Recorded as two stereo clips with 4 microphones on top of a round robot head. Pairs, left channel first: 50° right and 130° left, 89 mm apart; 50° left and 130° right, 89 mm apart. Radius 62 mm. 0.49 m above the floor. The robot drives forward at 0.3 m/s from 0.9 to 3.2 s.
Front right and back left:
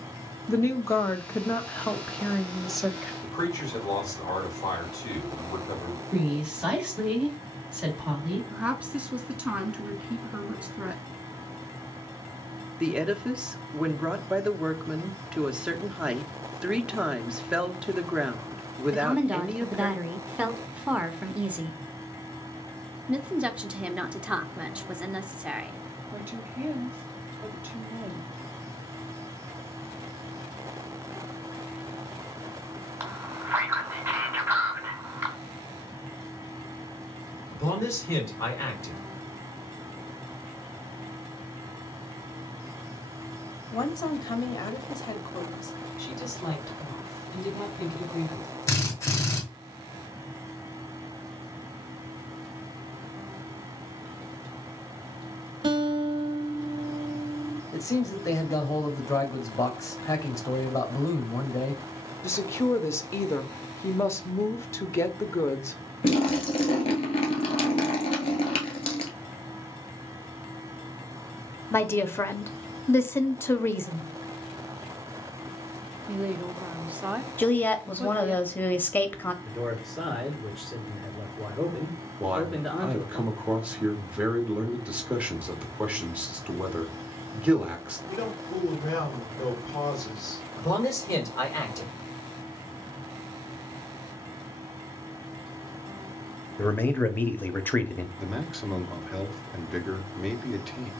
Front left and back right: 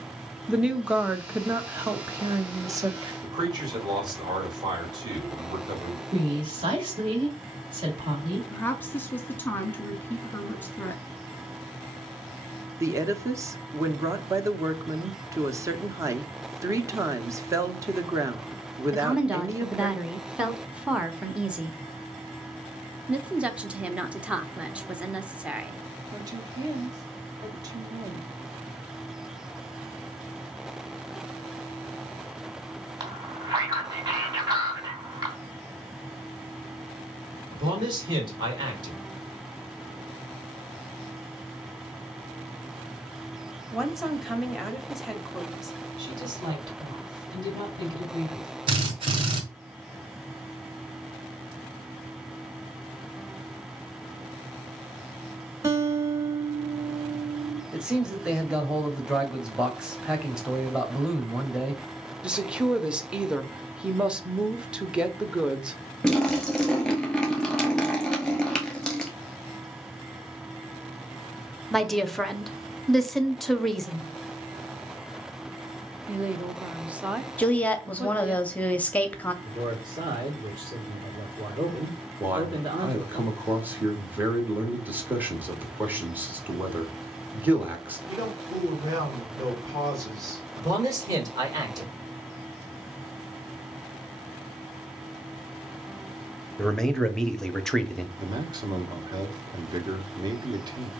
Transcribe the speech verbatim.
The new guard could not help hearing music. Preachers had lost the art of fire, too, and were covered. Precisely, said Polly. Perhaps this was the time to repeat Herbert's threat. The edifice, when brought by the workmen to a certain height, three times fell to the ground without any... The commandant of the battery felt far from easy. Smith's injunction to him not to talk much was unnecessary. The two hands or the two men? Frequency change approved. Upon this hint, I acted. Once on coming out of his headquarters, she disliked Olaf and did not think it agreeable. It seems that they had got hold of the dry goods box packing story about Balloon one day. To secure this either, he must move to get the goods. My dear friend, listen to reason. He laid over on his side. Juliet was one of those who escaped con- The door at the side, which Sidney had left wide open, well, opened I, onto I have come across here very learned discussions of the questions as to whether Gillax... We don't fool around with no pauses. Upon this hint, I acted. The remainder immediately retreated in. The maximum of health and vigor may be attained.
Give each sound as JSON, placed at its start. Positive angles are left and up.
{"t": 0.5, "sound": "a woman speaking", "azimuth_deg": -65, "distance_m": 0.8}
{"t": 3.2, "sound": "a man speaking", "azimuth_deg": -95, "distance_m": 2.0}
{"t": 6.1, "sound": "a woman speaking", "azimuth_deg": -150, "distance_m": 2.0}
{"t": 8.5, "sound": "a woman speaking", "azimuth_deg": 80, "distance_m": 1.2}
{"t": 12.8, "sound": "a woman speaking", "azimuth_deg": -155, "distance_m": 0.8}
{"t": 18.9, "sound": "a woman speaking", "azimuth_deg": 170, "distance_m": 0.9}
{"t": 23.1, "sound": "a woman speaking", "azimuth_deg": 180, "distance_m": 0.7}
{"t": 26.1, "sound": "a woman speaking", "azimuth_deg": -165, "distance_m": 1.3}
{"t": 33.0, "sound": "a man speaking", "azimuth_deg": -170, "distance_m": 2.5}
{"t": 37.5, "sound": "a man speaking", "azimuth_deg": -100, "distance_m": 2.5}
{"t": 43.7, "sound": "a woman speaking", "azimuth_deg": -50, "distance_m": 1.0}
{"t": 46.0, "sound": "a woman speaking", "azimuth_deg": -95, "distance_m": 3.0}
{"t": 48.7, "sound": "a drill", "azimuth_deg": -105, "distance_m": 1.4}
{"t": 55.6, "sound": "a guitar", "azimuth_deg": 170, "distance_m": 0.8}
{"t": 57.7, "sound": "a man speaking", "azimuth_deg": -60, "distance_m": 1.3}
{"t": 62.2, "sound": "a woman speaking", "azimuth_deg": -65, "distance_m": 0.7}
{"t": 66.0, "sound": "a splash", "azimuth_deg": -40, "distance_m": 1.7}
{"t": 71.7, "sound": "a woman speaking", "azimuth_deg": -40, "distance_m": 0.7}
{"t": 76.1, "sound": "a woman speaking", "azimuth_deg": 175, "distance_m": 0.7}
{"t": 77.4, "sound": "a woman speaking", "azimuth_deg": -5, "distance_m": 0.7}
{"t": 79.4, "sound": "a man speaking", "azimuth_deg": -135, "distance_m": 1.5}
{"t": 82.2, "sound": "a man speaking", "azimuth_deg": -175, "distance_m": 1.3}
{"t": 88.1, "sound": "a man speaking", "azimuth_deg": -90, "distance_m": 2.0}
{"t": 90.6, "sound": "a man speaking", "azimuth_deg": -95, "distance_m": 2.0}
{"t": 96.6, "sound": "a man speaking", "azimuth_deg": -30, "distance_m": 0.7}
{"t": 98.2, "sound": "a man speaking", "azimuth_deg": -140, "distance_m": 1.1}